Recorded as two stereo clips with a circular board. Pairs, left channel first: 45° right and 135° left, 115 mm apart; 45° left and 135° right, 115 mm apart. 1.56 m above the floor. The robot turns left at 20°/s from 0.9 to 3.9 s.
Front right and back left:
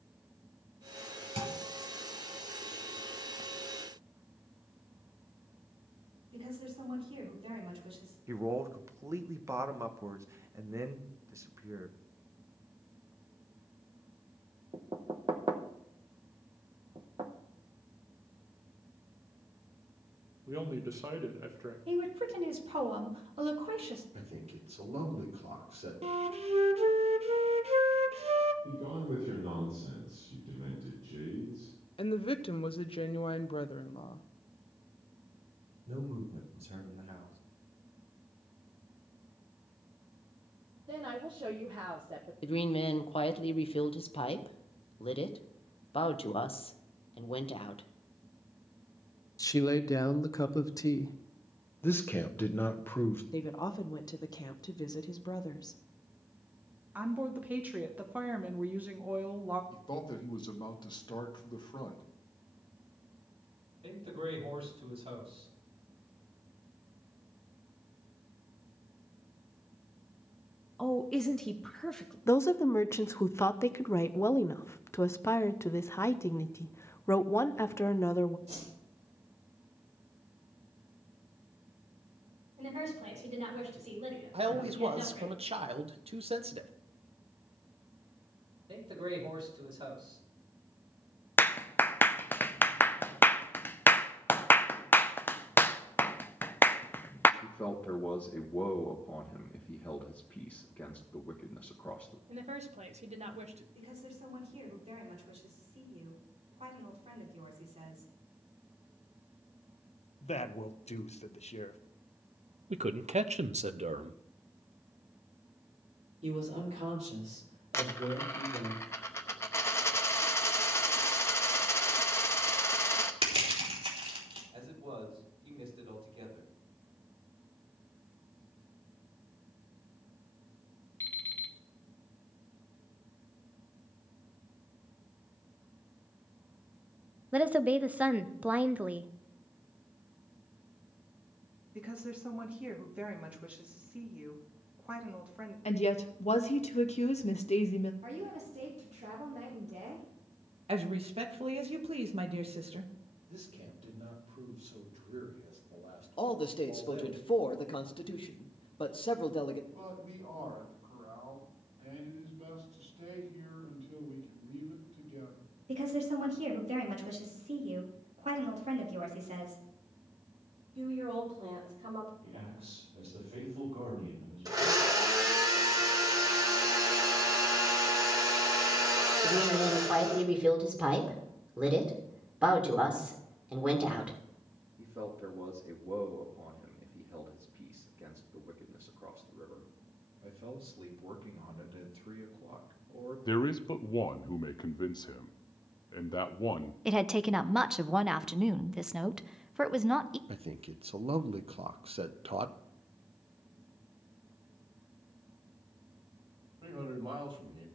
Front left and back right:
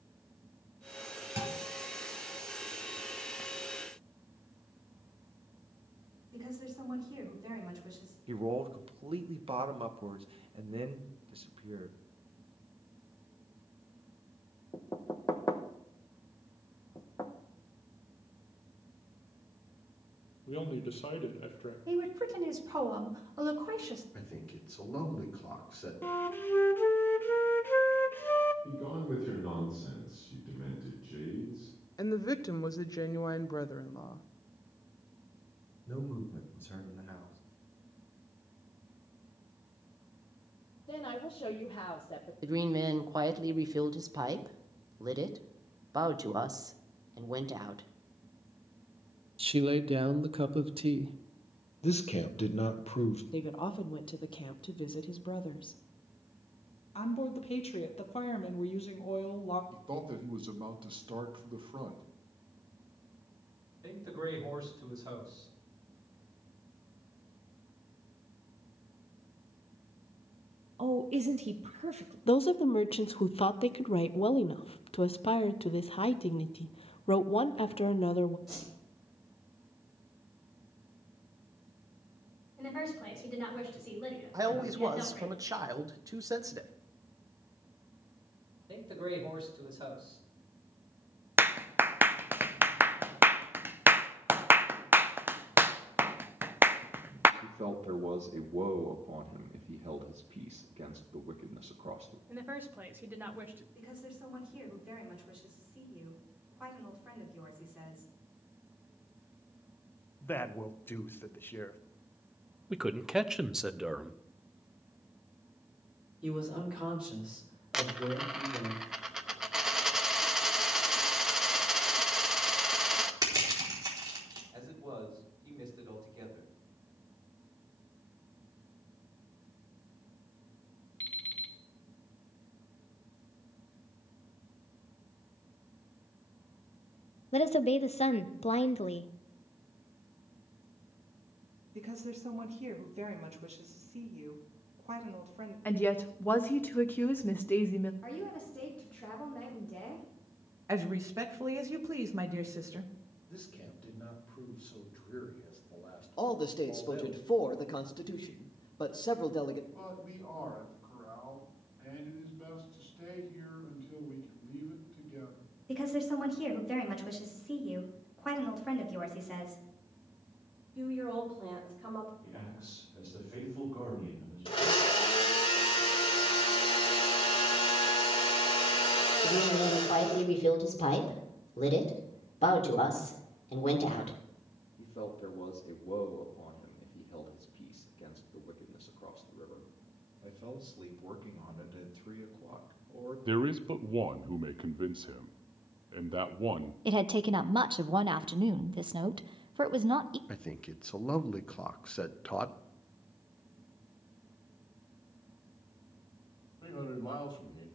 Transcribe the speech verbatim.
Because there's someone here who very much wishes... He rolled completely bottom upwards and then disappeared. We only decided after... He would put in his poem a loquacious... I think it's a lovely clock set. Be gone with your nonsense, you demented jades. And the victim was a genuine brother-in-law. No movement was heard in the house. Then I will show you how, Separate. The green man quietly refilled his pipe, lit it, bowed to us, and went out. She laid down the cup of tea. This camp did not prove... David often went to the camp to visit his brothers. On board the Patriot, the firemen were using oil locked... He thought that he was about to start from the front. Take the gray horse to his house. Oh, isn't he perfect? Those of the merchants who thought they could write well enough to aspire to this high dignity wrote one after another. In the first place, we did not wish to see Lydia. I always was, from a child, too sensitive. Take the gray horse to his house. He felt there was a woe upon him if he held his peace against the wickedness across the... In the first place, he did not wish to... Because there's someone here who very much wishes to see you. Quite an old friend of yours, he says. That won't do, said the sheriff. We couldn't catch him, said Durham. He was unconscious of where he went. As it was, he missed it altogether. Let us obey the sun, blindly. Because there's someone here who very much wishes to see you. Quite an old friend. And yet, was he to accuse Miss Daisy Mil- Are you in a state to travel night and day? As respectfully as you please, my dear sister. This camp did not prove so dreary as the last... All the states voted for the Constitution, but several delegates... But we are at the corral, and it is best to stay here until we can leave it together. Because there's someone here who very much wishes to see you. Quite an old friend of yours, he says. Do your old plans come up? He acts as the faithful guardian of his... The green man quietly refilled his pipe, lit it, bowed to us, and went out. He felt there was a woe upon him if he held his peace against the wickedness across the river. I fell asleep working on it at three o'clock. Or there is but one who may convince him, and that one... It had taken up much of one afternoon, this note, for it was not... E I think it's a lovely clock, said Tot. Three hundred miles from here.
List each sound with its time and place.
1.4 s a thud: 165° left, 4.5 m; by 1.9 s 155° left, 4.5 m
6.3 s a woman speaking: 170° left, 4.5 m
8.3 s a man speaking: 160° right, 1.0 m
14.7 s knocking: 95° left, 1.0 m
20.5 s a man speaking: 75° left, 1.8 m
21.9 s a woman speaking: 165° left, 2.5 m
24.1 s a man speaking: 125° left, 5 m
26.0 s a flute: 115° left, 0.8 m
28.6 s a man speaking: 140° left, 5.5 m
32.0 s a woman speaking: 10° right, 0.7 m
35.9 s a man speaking: 115° left, 5 m
40.9 s a woman speaking: 90° left, 1.1 m
42.4 s a woman speaking: 80° right, 0.9 m
49.4 s a woman speaking: 105° right, 0.7 m
51.8 s a man speaking: 25° left, 1.1 m
53.3 s a woman speaking: 10° left, 0.9 m
57.0 s a woman speaking: 60° left, 1.1 m
59.7 s a man speaking: 95° right, 1.6 m
63.8 s a man speaking: 165° left, 5 m
70.8 s a woman speaking: 130° right, 0.8 m
72.3 s a woman speaking: 20° left, 0.6 m
78.5 s a whoosh: 135° left, 6.5 m
82.6 s a woman speaking: 135° left, 8 m
84.3 s a man speaking: 165° left, 1.1 m
88.7 s a man speaking: 170° left, 4 m
91.4 s a clap: 90° right, 0.5 m
97.4 s a man speaking: 115° right, 1.6 m
102.3 s a woman speaking: 150° left, 1.5 m
103.8 s a woman speaking: 145° left, 5.5 m
110.2 s a man speaking: 25° right, 0.8 m
112.7 s a man speaking: 140° left, 0.7 m
116.2 s a man speaking: 145° left, 5 m
117.7 s a dropped coin: 55° right, 0.9 m
123.2 s crushing: 165° left, 4 m
124.5 s a man speaking: 165° left, 4.5 m
131.0 s an alarm clock: 5° right, 1.2 m
137.3 s a woman speaking: 60° left, 0.6 m
141.8 s a woman speaking: 145° right, 2.0 m
145.7 s a woman speaking: 25° right, 0.7 m
148.0 s a woman speaking: 125° left, 2.5 m
150.7 s a woman speaking: 165° left, 1.4 m
153.3 s a man speaking: 125° left, 3 m
156.2 s a man speaking: 5° right, 1.2 m
159.7 s a man speaking: 135° left, 7.5 m
165.7 s a woman speaking: 135° left, 3 m
170.8 s a woman speaking: 150° left, 3.5 m
172.2 s a man speaking: 150° left, 6.5 m
174.4 s a blender: 80° left, 2.5 m
179.2 s a woman speaking: 55° left, 2 m
184.8 s a man speaking: 75° left, 2.0 m
190.2 s a man speaking: 175° left, 3 m
193.2 s a man speaking: 95° right, 0.6 m
196.8 s a woman speaking: 140° right, 0.6 m
200.3 s a man speaking: 125° left, 0.6 m
206.6 s a man speaking: 95° left, 3 m